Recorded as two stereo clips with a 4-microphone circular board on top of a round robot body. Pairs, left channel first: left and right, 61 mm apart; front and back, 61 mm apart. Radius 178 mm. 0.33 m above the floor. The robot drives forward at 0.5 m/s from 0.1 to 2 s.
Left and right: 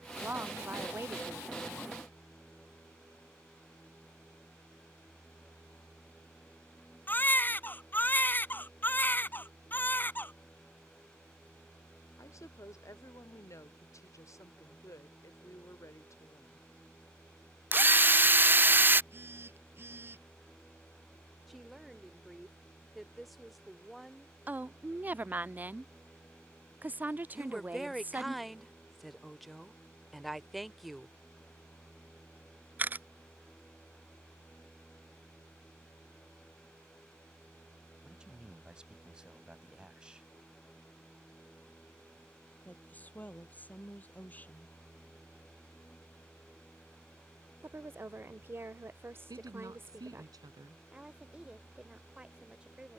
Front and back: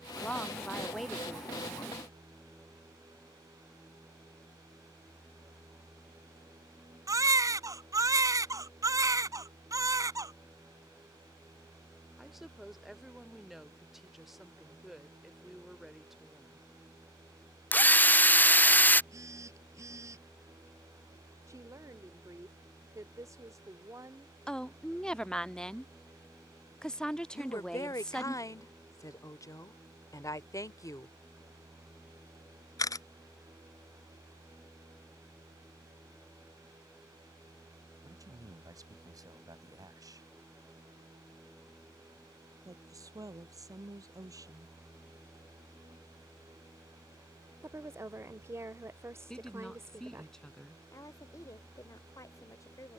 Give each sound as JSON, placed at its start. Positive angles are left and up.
{"t": 0.2, "sound": "a woman speaking", "azimuth_deg": -50}
{"t": 7.1, "sound": "a baby crying", "azimuth_deg": 150}
{"t": 12.2, "sound": "a woman speaking", "azimuth_deg": 95}
{"t": 17.7, "sound": "a drill", "azimuth_deg": -50}
{"t": 19.1, "sound": "a phone buzzing", "azimuth_deg": -145}
{"t": 21.5, "sound": "a woman speaking", "azimuth_deg": 180}
{"t": 24.5, "sound": "a woman speaking", "azimuth_deg": -65}
{"t": 27.4, "sound": "a woman speaking", "azimuth_deg": 0}
{"t": 32.8, "sound": "a camera shutter", "azimuth_deg": -30}
{"t": 38.0, "sound": "a man speaking", "azimuth_deg": -165}
{"t": 42.6, "sound": "a woman speaking", "azimuth_deg": 155}
{"t": 47.6, "sound": "a woman speaking", "azimuth_deg": -140}
{"t": 49.3, "sound": "a woman speaking", "azimuth_deg": -80}
{"t": 50.9, "sound": "a woman speaking", "azimuth_deg": -20}